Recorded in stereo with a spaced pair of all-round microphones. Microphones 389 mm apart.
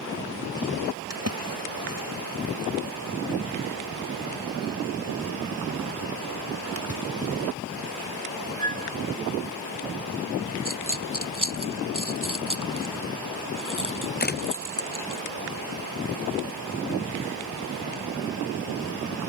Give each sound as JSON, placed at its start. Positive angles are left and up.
{"t": 1.1, "sound": "a splash", "side_deg": -40}
{"t": 8.6, "sound": "a flute", "side_deg": 10}
{"t": 10.7, "sound": "a dropped coin", "side_deg": -50}
{"t": 14.2, "sound": "a camera shutter", "side_deg": 25}